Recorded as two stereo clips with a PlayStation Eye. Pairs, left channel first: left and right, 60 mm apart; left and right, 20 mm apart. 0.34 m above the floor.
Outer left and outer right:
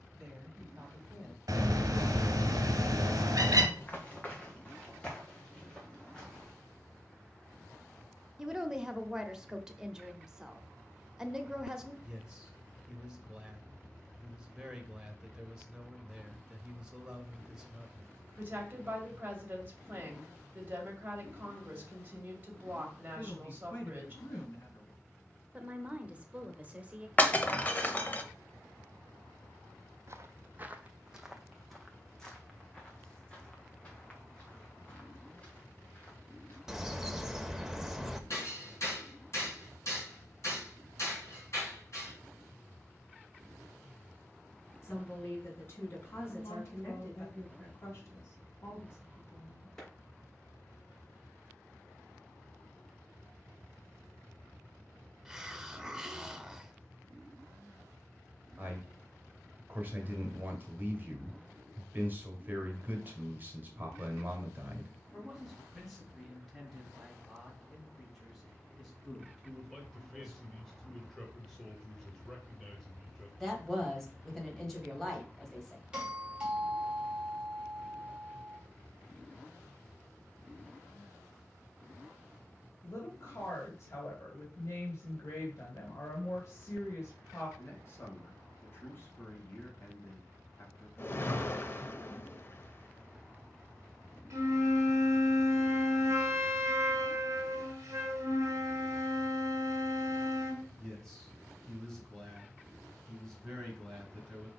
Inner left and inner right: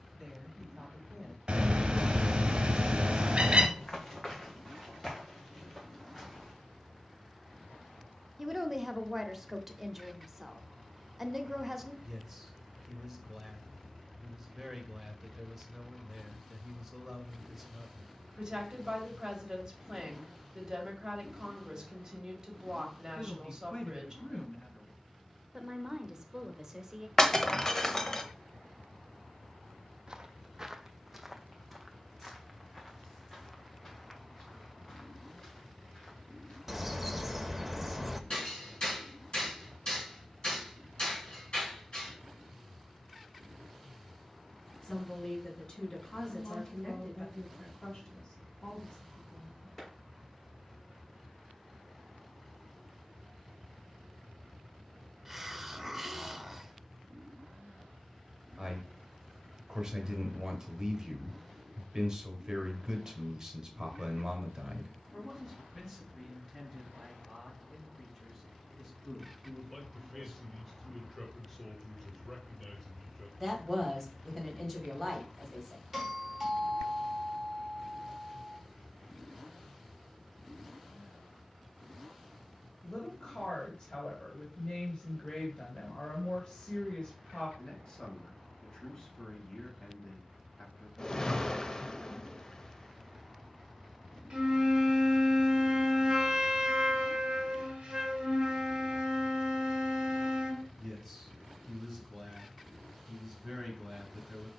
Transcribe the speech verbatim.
There, he saw the kid. He would only have a wider scope to injure himself. A Negro hasn't... Yes, he was glad. He was very glad that there was no one there, that he was alone with his mother. Protected by the president's plan, the Democratic Congress continued to block national suffrage. But my mind is full of association. Some believe that the two deposits are connected by different questions. All these people. I, of course, I didn't want to leave you. You've been so very good to me since Papa and Mama died. For what is principally intended by God and creatures is good. He would like to fancy these two intrepid soldiers as recognizing each other. That was within an inch of your life, as they say. Little cards, however, with names engraved on them are a more serious problem. Next summer, the truce for a year ended after... Yes, he was glad. He was very glad that there was...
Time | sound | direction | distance
0.1 | a woman speaking | centre (ahead or behind) | 2.5 m
1.5 | a bird | 90° right | 1.1 m
3.8 | running footsteps | 30° left (ahead or behind) | 1.3 m
8.4 | a woman speaking | 10° right (ahead or behind) | 0.8 m
12.0 | a man speaking | 10° right (ahead or behind) | 1.3 m
18.4 | a woman speaking | 30° right (ahead or behind) | 2.0 m
23.1 | a woman speaking | 65° left (ahead or behind) | 3 m
25.5 | a woman speaking | 25° right (ahead or behind) | 1.0 m
27.2 | breaking glass | 30° left (ahead or behind) | 0.9 m
30.1 | footsteps | 50° right (ahead or behind) | 0.6 m
36.7 | a bird | 5° right (ahead or behind) | 0.7 m
38.3 | hammering | 50° left (ahead or behind) | 4 m
44.8 | a woman speaking | 45° left (ahead or behind) | 2.5 m
46.2 | a woman speaking | 45° left (ahead or behind) | 3 m
49.8 | a clap | 10° left (ahead or behind) | 4 m
55.2 | a hiss | 10° right (ahead or behind) | 0.7 m
58.6 | a man speaking | 30° right (ahead or behind) | 1.6 m
65.1 | a man speaking | centre (ahead or behind) | 3 m
69.4 | a man speaking | 5° left (ahead or behind) | 1.6 m
73.4 | a woman speaking | 5° left (ahead or behind) | 2 m
75.9 | a doorbell | 15° right (ahead or behind) | 3 m
82.8 | a woman speaking | 50° left (ahead or behind) | 2.5 m
87.6 | a man speaking | 40° left (ahead or behind) | 2 m
91.0 | a whoosh | 40° left (ahead or behind) | 0.5 m
94.3 | a flute | 55° right (ahead or behind) | 2.5 m
100.8 | a man speaking | 10° left (ahead or behind) | 2.5 m